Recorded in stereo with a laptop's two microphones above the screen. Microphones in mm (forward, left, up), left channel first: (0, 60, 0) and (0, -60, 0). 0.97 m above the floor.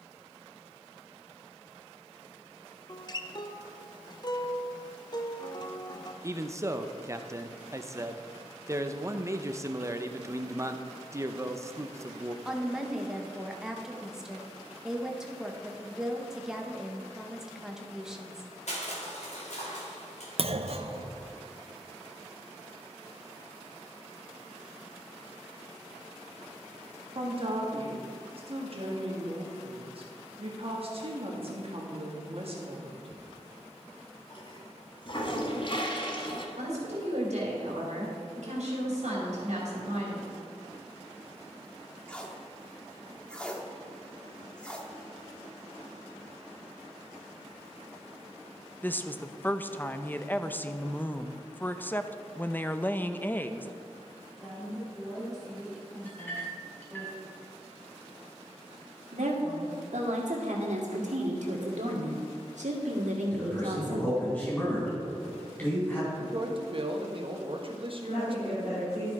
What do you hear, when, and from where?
2.9 s a guitar: 35° left (ahead or behind), 0.6 m
6.2 s a man speaking: 25° right (ahead or behind), 0.6 m
12.4 s a woman speaking: 5° right (ahead or behind), 0.8 m
18.7 s crushing: 70° left (ahead or behind), 2.5 m
20.4 s a clunk: 55° right (ahead or behind), 0.6 m
27.1 s a woman speaking: 50° right (ahead or behind), 1.5 m
33.1 s a toilet flushing: 45° left (ahead or behind), 1.1 m
36.6 s a woman speaking: 75° right (ahead or behind), 3 m
42.1 s tape being pulled: 10° left (ahead or behind), 0.8 m
48.8 s a woman speaking: 15° left (ahead or behind), 0.5 m
54.4 s a woman speaking: centre (ahead or behind), 2.5 m
56.0 s a clink: 15° left (ahead or behind), 2.5 m
59.1 s a woman speaking: 85° right, 1.8 m
63.3 s a man speaking: 15° left (ahead or behind), 4 m
66.1 s a man speaking: 50° right (ahead or behind), 1.4 m
68.1 s a woman speaking: 50° left (ahead or behind), 3 m